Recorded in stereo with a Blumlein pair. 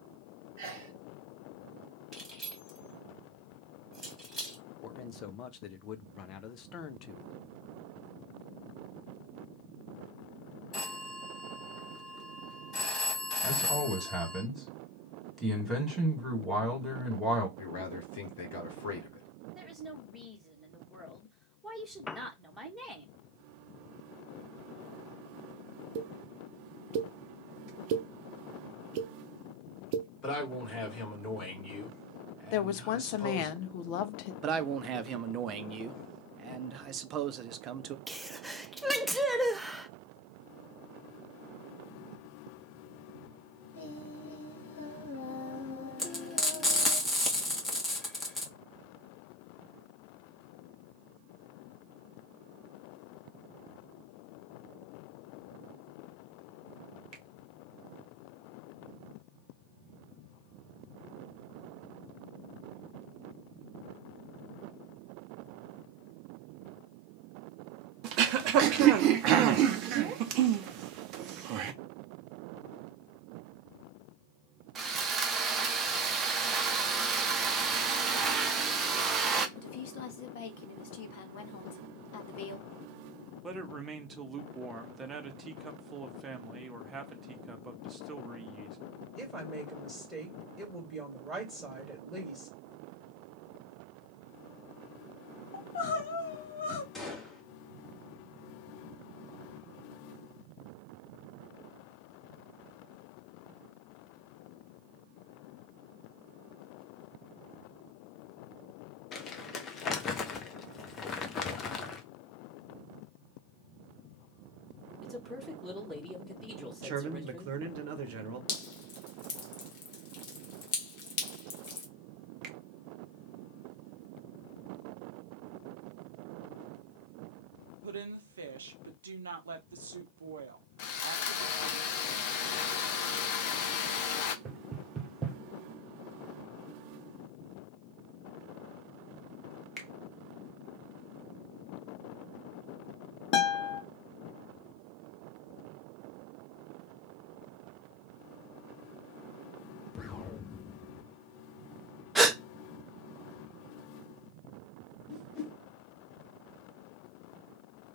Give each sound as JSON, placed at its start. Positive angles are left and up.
{"t": 0.6, "sound": "a sneeze", "azimuth_deg": -50, "distance_m": 0.8}
{"t": 2.1, "sound": "keys jangling", "azimuth_deg": -10, "distance_m": 1.9}
{"t": 4.8, "sound": "a man speaking", "azimuth_deg": 35, "distance_m": 0.6}
{"t": 10.7, "sound": "a phone ringing", "azimuth_deg": 10, "distance_m": 2.0}
{"t": 13.4, "sound": "a man speaking", "azimuth_deg": -10, "distance_m": 2.0}
{"t": 17.6, "sound": "a man speaking", "azimuth_deg": 55, "distance_m": 0.9}
{"t": 19.6, "sound": "a woman speaking", "azimuth_deg": 0, "distance_m": 1.4}
{"t": 22.1, "sound": "a piano", "azimuth_deg": 15, "distance_m": 0.7}
{"t": 25.9, "sound": "a pop", "azimuth_deg": -45, "distance_m": 0.6}
{"t": 30.2, "sound": "a man speaking", "azimuth_deg": 35, "distance_m": 1.9}
{"t": 32.5, "sound": "a woman speaking", "azimuth_deg": 45, "distance_m": 0.5}
{"t": 34.4, "sound": "a man speaking", "azimuth_deg": -30, "distance_m": 0.5}
{"t": 38.1, "sound": "a sneeze", "azimuth_deg": 0, "distance_m": 0.5}
{"t": 43.7, "sound": "singing", "azimuth_deg": 65, "distance_m": 1.1}
{"t": 46.0, "sound": "frying", "azimuth_deg": 10, "distance_m": 1.3}
{"t": 57.1, "sound": "a finger snap", "azimuth_deg": -30, "distance_m": 1.0}
{"t": 68.0, "sound": "throat clearing", "azimuth_deg": -40, "distance_m": 0.6}
{"t": 74.8, "sound": "sawing", "azimuth_deg": -20, "distance_m": 0.7}
{"t": 79.6, "sound": "a woman speaking", "azimuth_deg": 50, "distance_m": 0.8}
{"t": 83.4, "sound": "a man speaking", "azimuth_deg": -20, "distance_m": 0.8}
{"t": 89.2, "sound": "a woman speaking", "azimuth_deg": 0, "distance_m": 1.9}
{"t": 95.5, "sound": "crying", "azimuth_deg": 55, "distance_m": 1.1}
{"t": 97.0, "sound": "a gunshot", "azimuth_deg": 10, "distance_m": 1.5}
{"t": 109.1, "sound": "crumpling", "azimuth_deg": 25, "distance_m": 0.7}
{"t": 115.0, "sound": "a man speaking", "azimuth_deg": 10, "distance_m": 1.7}
{"t": 116.8, "sound": "a man speaking", "azimuth_deg": -50, "distance_m": 0.8}
{"t": 118.5, "sound": "dripping", "azimuth_deg": 45, "distance_m": 0.9}
{"t": 122.4, "sound": "a finger snap", "azimuth_deg": -30, "distance_m": 0.8}
{"t": 127.8, "sound": "a woman speaking", "azimuth_deg": -70, "distance_m": 0.6}
{"t": 130.8, "sound": "sawing", "azimuth_deg": 50, "distance_m": 0.6}
{"t": 134.4, "sound": "knocking", "azimuth_deg": -20, "distance_m": 1.0}
{"t": 139.8, "sound": "a finger snap", "azimuth_deg": 10, "distance_m": 1.2}
{"t": 143.3, "sound": "a guitar", "azimuth_deg": 40, "distance_m": 1.0}
{"t": 149.9, "sound": "an explosion", "azimuth_deg": 25, "distance_m": 0.6}
{"t": 152.2, "sound": "a gasp", "azimuth_deg": -5, "distance_m": 0.6}
{"t": 155.1, "sound": "a whoosh", "azimuth_deg": 20, "distance_m": 1.3}